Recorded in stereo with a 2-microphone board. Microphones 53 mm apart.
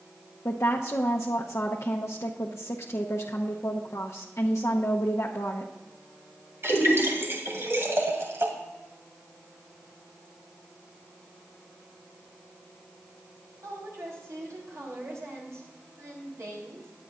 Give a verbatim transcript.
With that Sir Launcelot saw the candlestick with the six tapers come before the cross, and he saw nobody that brought it. All dressed suit of colours and, and things.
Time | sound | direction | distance
0.5 | a woman speaking | 70° left (ahead or behind) | 0.7 m
6.6 | a splash | 60° right (ahead or behind) | 2 m
13.6 | a woman speaking | 80° right | 3.5 m